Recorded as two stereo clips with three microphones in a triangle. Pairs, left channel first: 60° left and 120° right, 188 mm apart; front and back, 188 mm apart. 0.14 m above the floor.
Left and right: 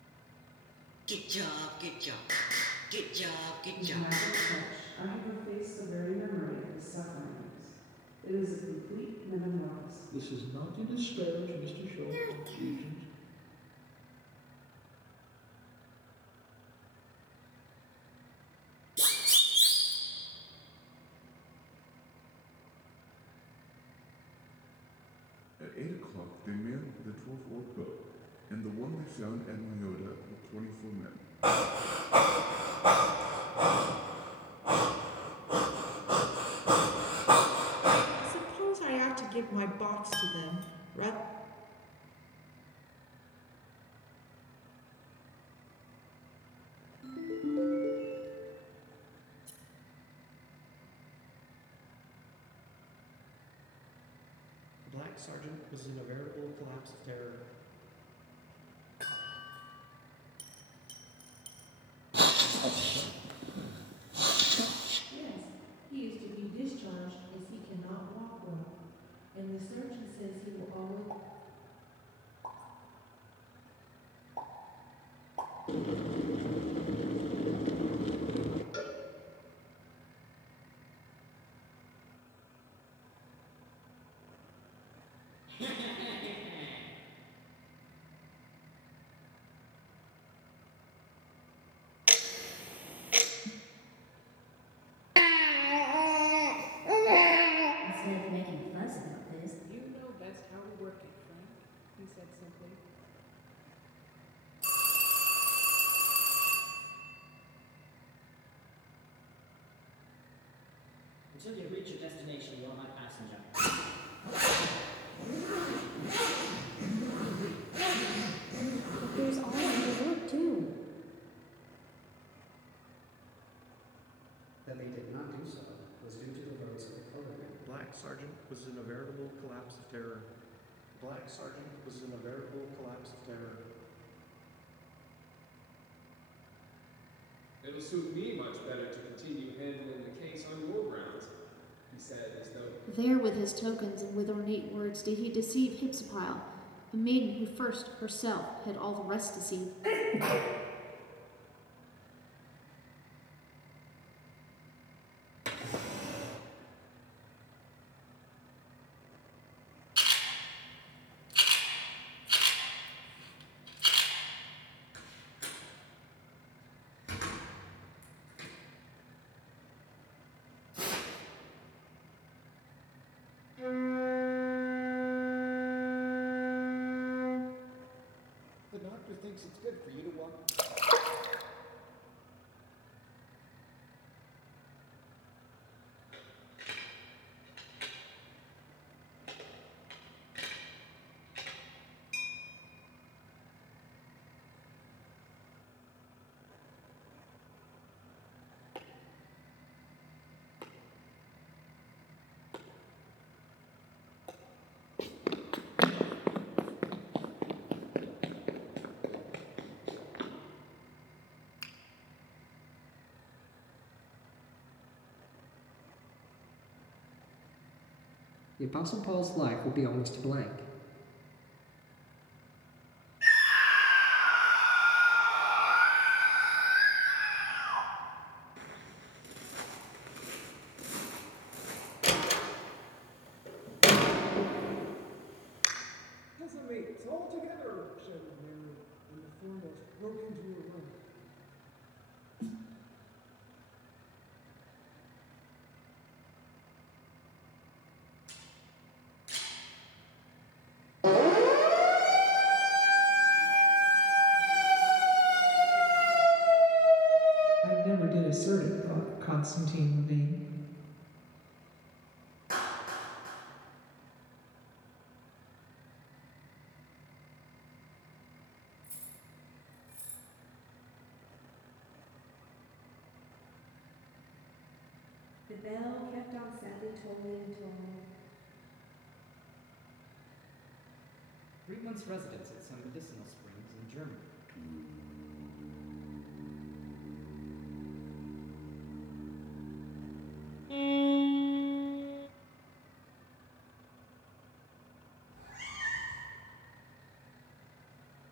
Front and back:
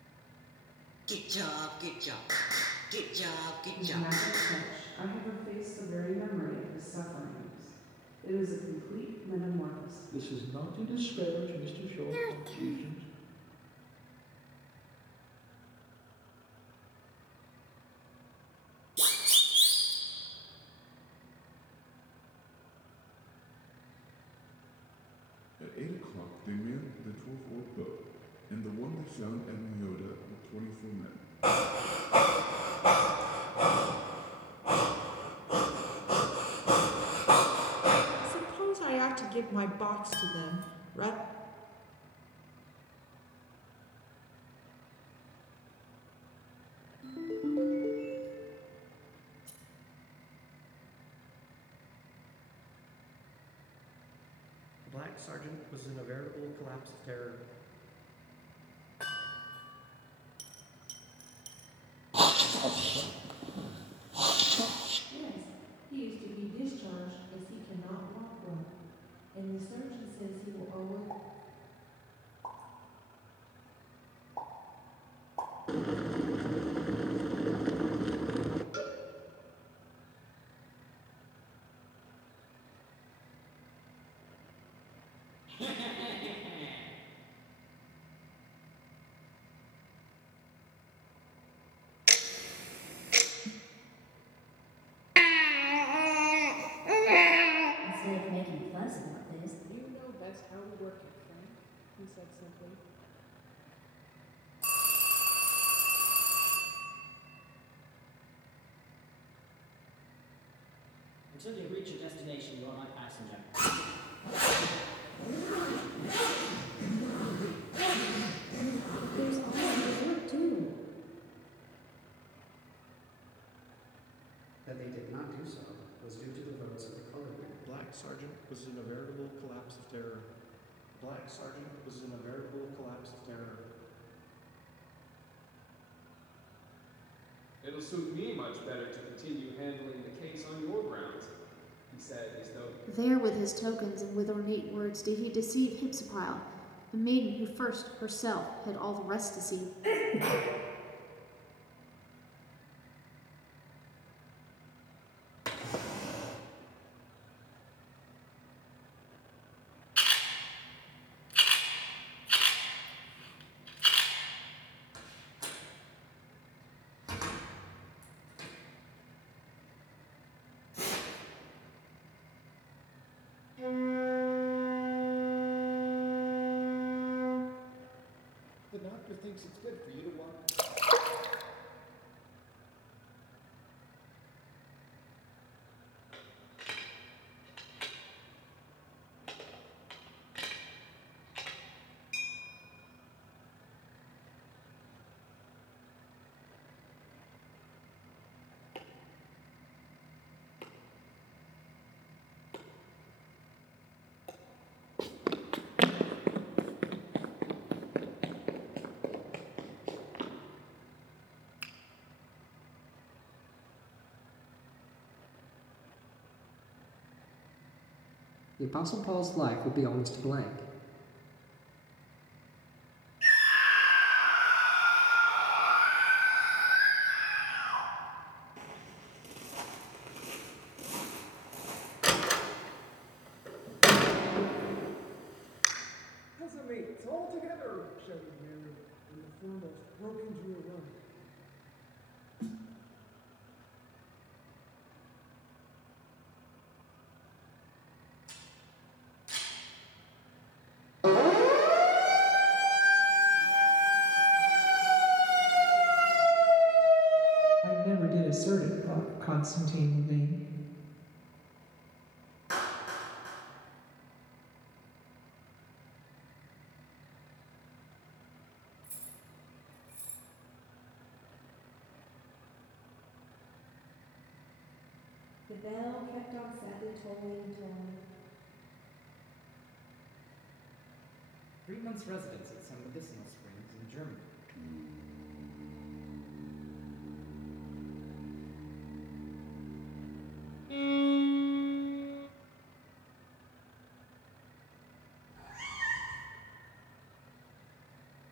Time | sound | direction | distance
1.1 | singing | 115° right | 1.1 m
3.8 | a woman speaking | 145° right | 5 m
10.1 | a man speaking | 120° right | 4.5 m
12.1 | a child speaking | 95° right | 1.1 m
19.0 | a siren | 145° right | 2.5 m
25.6 | a man speaking | 50° right | 1.8 m
31.4 | breathing | 55° right | 2 m
38.2 | a woman speaking | 40° left | 1.3 m
40.1 | a chime | 25° right | 0.6 m
47.0 | a ringtone | 125° right | 3 m
49.3 | scissors | 85° right | 8 m
54.9 | a man speaking | 105° right | 2.5 m
59.0 | a chime | 85° right | 7 m
60.4 | a dropped coin | 120° left | 1.3 m
62.1 | breathing | 125° right | 0.9 m
65.1 | a woman speaking | 130° right | 7 m
71.1 | a pop | 75° right | 3 m
75.7 | boiling | 90° left | 0.8 m
78.7 | a cowbell | 120° left | 2.5 m
85.5 | laughter | 125° right | 4 m
92.1 | ticking | 160° left | 0.8 m
93.4 | a snare drum | 140° left | 1.1 m
95.2 | a baby crying | 175° left | 0.9 m
97.8 | a woman speaking | 115° right | 6.5 m
99.6 | a woman speaking | 65° right | 3 m
104.6 | a phone ringing | 75° right | 3.5 m
111.3 | a man speaking | 120° right | 5.5 m
113.5 | a zipper | 60° right | 4.5 m
119.0 | a woman speaking | 30° right | 4 m
124.7 | a man speaking | 150° right | 6.5 m
127.6 | a man speaking | 45° right | 2 m
130.9 | a man speaking | 55° right | 5 m
137.6 | a man speaking | 95° right | 5.5 m
142.9 | a woman speaking | 45° left | 1.4 m
149.8 | a sneeze | 50° right | 4.5 m
155.4 | a drawer | 70° right | 2 m
160.0 | a camera shutter | 75° right | 1.8 m
164.9 | a door slam | 110° right | 4 m
170.7 | tearing paper | 55° right | 3 m
173.6 | a flute | 160° left | 1.8 m
178.7 | a man speaking | 60° right | 2.5 m
180.5 | a splash | 30° left | 0.7 m
186.1 | a dropped coin | 90° right | 3.5 m
192.1 | a bell | 25° right | 2.5 m
198.8 | chopping | 55° right | 2 m
205.0 | running footsteps | 110° left | 1.2 m
211.6 | a finger snap | 110° left | 1.2 m
218.6 | a man speaking | 50° left | 1.2 m
223.2 | a scream | 45° right | 3 m
228.6 | footsteps | 135° right | 1.4 m
232.0 | a door slam | 95° left | 1.5 m
236.4 | a woman speaking | 75° right | 3 m
242.4 | a snare drum | 165° right | 1.8 m
248.3 | a camera shutter | 135° right | 7 m
251.0 | a siren | 160° right | 4 m
257.6 | a woman speaking | 110° right | 3.5 m
262.5 | a clap | 160° right | 5 m
268.8 | keys jangling | 165° left | 2.5 m
275.5 | a woman speaking | 120° right | 3 m
281.7 | a man speaking | 80° right | 3 m
284.5 | singing | 165° left | 2 m
290.7 | a violin | 5° right | 0.6 m
295.3 | a cat meowing | 95° right | 8 m